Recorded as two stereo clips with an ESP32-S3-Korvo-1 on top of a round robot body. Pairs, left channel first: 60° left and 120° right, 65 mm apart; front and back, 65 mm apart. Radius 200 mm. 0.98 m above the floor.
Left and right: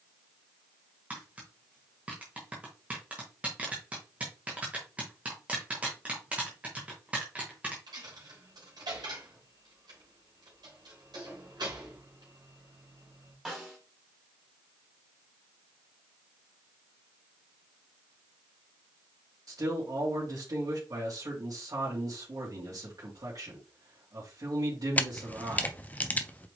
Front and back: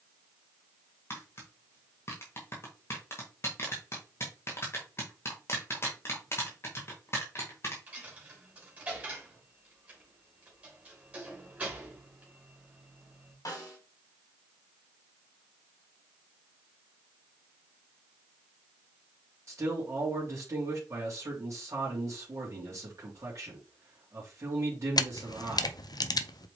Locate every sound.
1.1 s tapping: 45° right, 1.0 m
7.9 s a dropped coin: 110° right, 2.5 m
13.4 s a snare drum: 35° right, 1.6 m
19.5 s a man speaking: 145° right, 2.5 m
25.0 s a camera shutter: 5° right, 0.6 m